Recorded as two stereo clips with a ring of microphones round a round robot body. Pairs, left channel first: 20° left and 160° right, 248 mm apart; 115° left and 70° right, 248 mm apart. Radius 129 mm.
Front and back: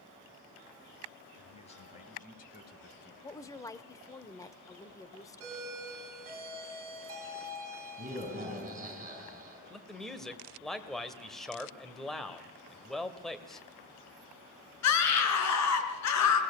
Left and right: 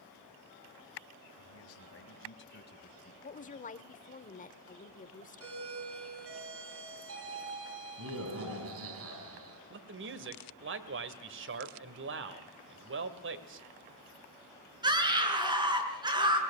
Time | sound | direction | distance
1.4 | a man speaking | 90° left | 4 m
3.2 | a woman speaking | 90° left | 1.1 m
5.4 | a doorbell | 95° right | 6 m
9.7 | a man speaking | 65° right | 1.8 m
14.8 | a scream | 5° left | 5 m